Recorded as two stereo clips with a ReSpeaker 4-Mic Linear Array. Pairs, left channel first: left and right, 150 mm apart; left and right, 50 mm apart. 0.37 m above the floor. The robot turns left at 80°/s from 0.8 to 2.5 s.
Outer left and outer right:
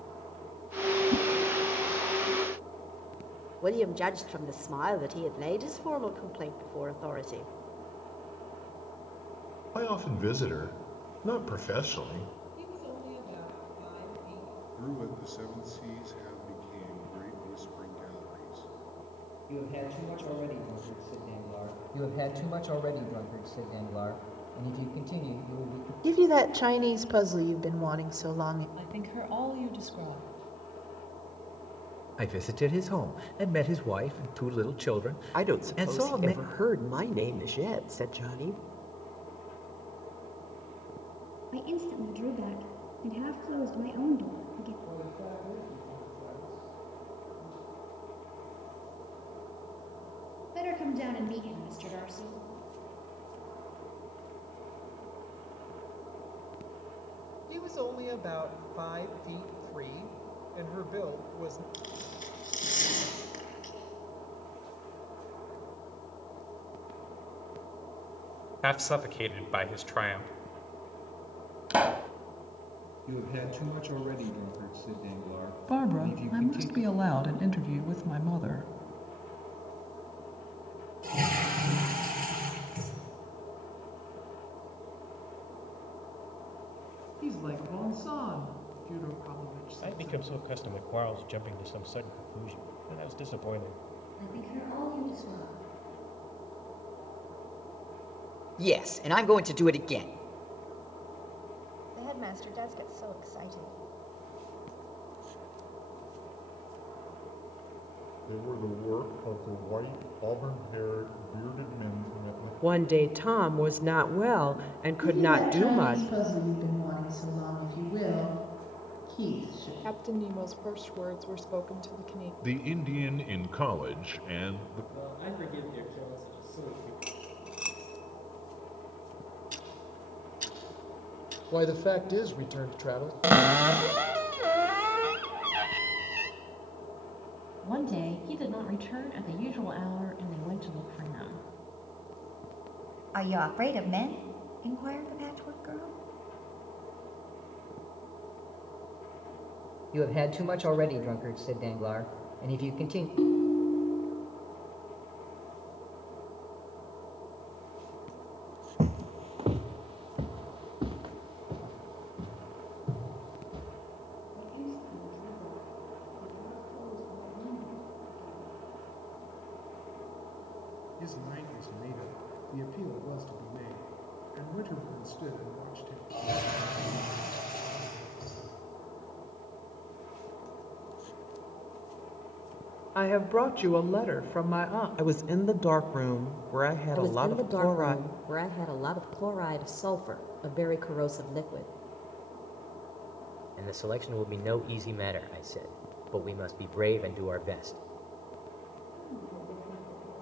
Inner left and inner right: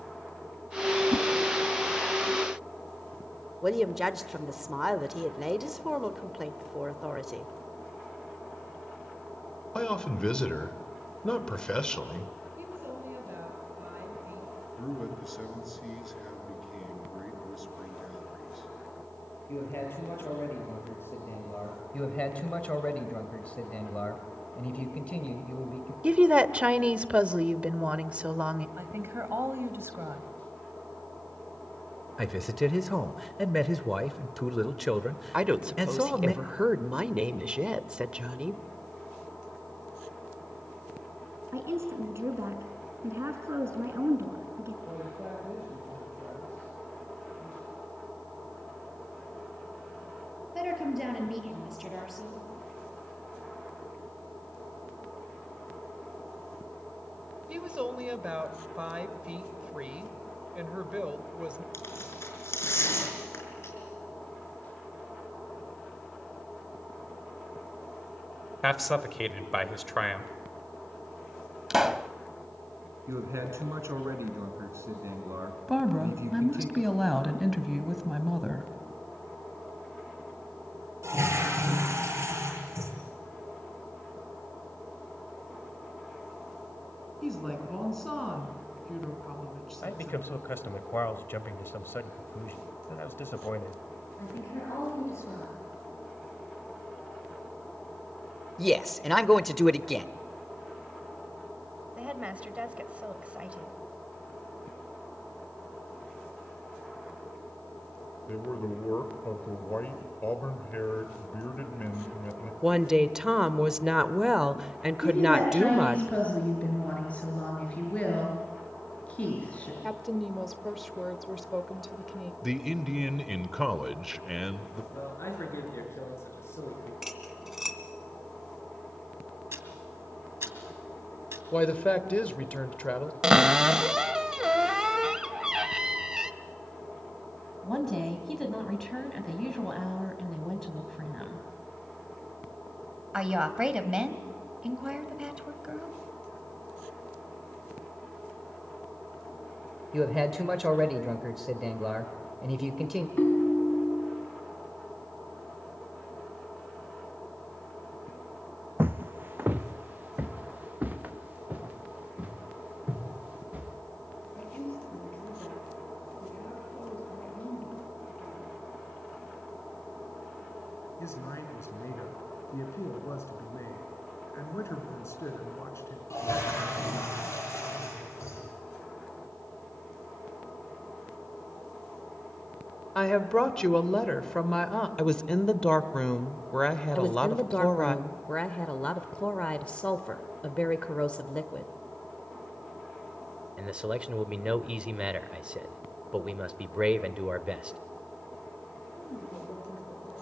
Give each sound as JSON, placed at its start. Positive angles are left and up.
{"t": 1.1, "sound": "a whoosh", "side_deg": -65, "distance_m": 1.5}
{"t": 3.6, "sound": "a woman speaking", "side_deg": -5, "distance_m": 1.0}
{"t": 9.8, "sound": "a man speaking", "side_deg": 20, "distance_m": 1.5}
{"t": 12.6, "sound": "a woman speaking", "side_deg": -45, "distance_m": 8.0}
{"t": 14.8, "sound": "a man speaking", "side_deg": 0, "distance_m": 6.5}
{"t": 19.5, "sound": "a man speaking", "side_deg": 50, "distance_m": 8.0}
{"t": 21.9, "sound": "a man speaking", "side_deg": 30, "distance_m": 2.0}
{"t": 26.0, "sound": "a woman speaking", "side_deg": -25, "distance_m": 0.9}
{"t": 28.8, "sound": "a woman speaking", "side_deg": -55, "distance_m": 2.5}
{"t": 32.2, "sound": "a man speaking", "side_deg": 0, "distance_m": 0.9}
{"t": 35.3, "sound": "a woman speaking", "side_deg": -20, "distance_m": 1.0}
{"t": 41.5, "sound": "a woman speaking", "side_deg": -65, "distance_m": 5.0}
{"t": 44.9, "sound": "a man speaking", "side_deg": -20, "distance_m": 8.0}
{"t": 50.5, "sound": "a woman speaking", "side_deg": -5, "distance_m": 6.5}
{"t": 57.5, "sound": "a woman speaking", "side_deg": -25, "distance_m": 1.7}
{"t": 61.7, "sound": "tearing paper", "side_deg": 65, "distance_m": 5.5}
{"t": 68.6, "sound": "a man speaking", "side_deg": 0, "distance_m": 1.3}
{"t": 71.7, "sound": "a pop", "side_deg": -10, "distance_m": 0.7}
{"t": 73.1, "sound": "a man speaking", "side_deg": -75, "distance_m": 3.5}
{"t": 75.7, "sound": "a woman speaking", "side_deg": 0, "distance_m": 1.8}
{"t": 81.0, "sound": "a toilet flushing", "side_deg": -70, "distance_m": 6.5}
{"t": 87.2, "sound": "a woman speaking", "side_deg": 5, "distance_m": 5.0}
{"t": 89.8, "sound": "a man speaking", "side_deg": 55, "distance_m": 1.4}
{"t": 94.2, "sound": "a woman speaking", "side_deg": 70, "distance_m": 9.0}
{"t": 98.6, "sound": "a man speaking", "side_deg": 5, "distance_m": 0.8}
{"t": 102.0, "sound": "a woman speaking", "side_deg": -25, "distance_m": 2.0}
{"t": 108.3, "sound": "a man speaking", "side_deg": 35, "distance_m": 1.7}
{"t": 112.6, "sound": "a woman speaking", "side_deg": -15, "distance_m": 1.0}
{"t": 115.0, "sound": "a woman speaking", "side_deg": 25, "distance_m": 7.0}
{"t": 119.8, "sound": "a woman speaking", "side_deg": 0, "distance_m": 0.8}
{"t": 122.4, "sound": "a man speaking", "side_deg": -10, "distance_m": 0.9}
{"t": 124.9, "sound": "a man speaking", "side_deg": 60, "distance_m": 7.5}
{"t": 127.0, "sound": "cutlery clinking", "side_deg": -5, "distance_m": 2.0}
{"t": 129.5, "sound": "ticking", "side_deg": -65, "distance_m": 2.5}
{"t": 131.5, "sound": "a man speaking", "side_deg": 30, "distance_m": 1.3}
{"t": 133.2, "sound": "a cupboard door", "side_deg": -15, "distance_m": 1.0}
{"t": 137.6, "sound": "a woman speaking", "side_deg": 10, "distance_m": 2.5}
{"t": 143.1, "sound": "a woman speaking", "side_deg": -20, "distance_m": 1.9}
{"t": 149.9, "sound": "a man speaking", "side_deg": -5, "distance_m": 1.3}
{"t": 153.2, "sound": "a ringtone", "side_deg": 40, "distance_m": 1.5}
{"t": 158.8, "sound": "footsteps", "side_deg": -50, "distance_m": 1.0}
{"t": 164.3, "sound": "a woman speaking", "side_deg": 30, "distance_m": 9.5}
{"t": 171.0, "sound": "a man speaking", "side_deg": 70, "distance_m": 4.5}
{"t": 176.1, "sound": "a toilet flushing", "side_deg": 85, "distance_m": 7.5}
{"t": 182.9, "sound": "a woman speaking", "side_deg": 15, "distance_m": 1.5}
{"t": 185.0, "sound": "a woman speaking", "side_deg": 15, "distance_m": 0.9}
{"t": 186.9, "sound": "a woman speaking", "side_deg": 25, "distance_m": 0.9}
{"t": 193.6, "sound": "a man speaking", "side_deg": -20, "distance_m": 0.8}
{"t": 198.9, "sound": "a woman speaking", "side_deg": 80, "distance_m": 9.0}